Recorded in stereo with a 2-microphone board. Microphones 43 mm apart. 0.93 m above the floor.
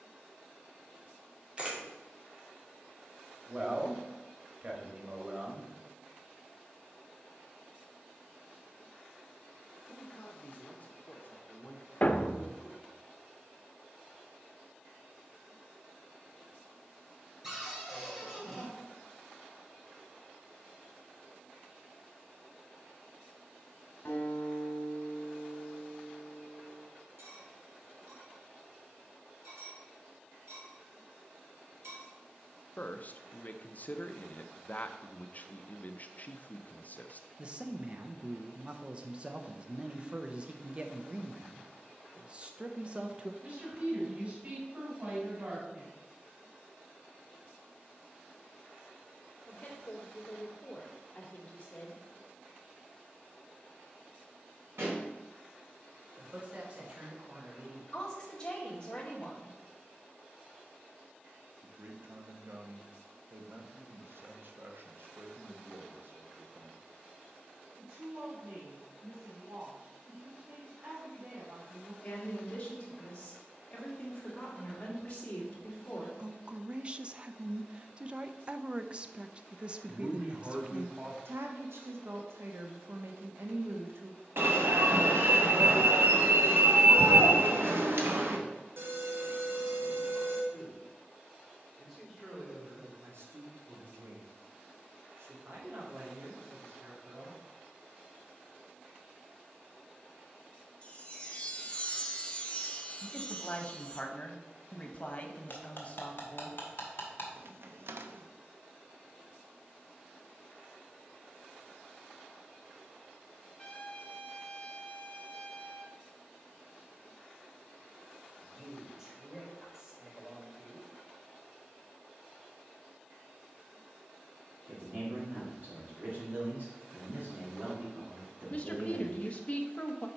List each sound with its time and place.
1.6 s a camera shutter: 30° right (ahead or behind), 2.0 m
3.5 s a man speaking: 30° right (ahead or behind), 1.9 m
9.9 s a man speaking: 40° left (ahead or behind), 1.0 m
12.0 s a thud: 40° left (ahead or behind), 0.6 m
17.4 s a cupboard door: 5° right (ahead or behind), 2.5 m
24.1 s a guitar: 45° left (ahead or behind), 2.5 m
27.2 s cutlery clinking: 85° right, 3.5 m
32.8 s a man speaking: 40° left (ahead or behind), 0.5 m
37.4 s a man speaking: 25° right (ahead or behind), 0.6 m
43.4 s a woman speaking: 40° right (ahead or behind), 3.5 m
49.5 s a woman speaking: 35° left (ahead or behind), 2.5 m
54.8 s a pop: 75° right (ahead or behind), 3.5 m
56.2 s a man speaking: 35° right (ahead or behind), 3.5 m
57.9 s a woman speaking: 20° left (ahead or behind), 2.5 m
61.6 s a man speaking: 60° right (ahead or behind), 1.2 m
67.8 s a woman speaking: 65° right (ahead or behind), 2 m
72.0 s a woman speaking: 30° left (ahead or behind), 2.5 m
76.2 s a woman speaking: 25° right (ahead or behind), 0.5 m
79.9 s a man speaking: 40° right (ahead or behind), 2 m
81.2 s a woman speaking: 70° right (ahead or behind), 1.0 m
84.4 s an alarm: 65° right (ahead or behind), 1.1 m
88.8 s an alarm: 70° right (ahead or behind), 1.5 m
90.5 s a man speaking: 5° right (ahead or behind), 3.5 m
93.0 s a man speaking: 75° right (ahead or behind), 1.9 m
95.5 s a man speaking: 65° right (ahead or behind), 2.5 m
100.8 s a chime: 25° left (ahead or behind), 0.9 m
103.0 s a man speaking: 35° left (ahead or behind), 0.9 m
105.5 s cutlery clinking: 55° left (ahead or behind), 1.8 m
107.3 s a crack: 65° right (ahead or behind), 0.6 m
113.6 s a trumpet: 25° left (ahead or behind), 1.1 m
118.4 s a man speaking: 5° right (ahead or behind), 3.5 m
124.7 s a man speaking: 50° right (ahead or behind), 2.5 m
128.5 s a woman speaking: 30° left (ahead or behind), 0.9 m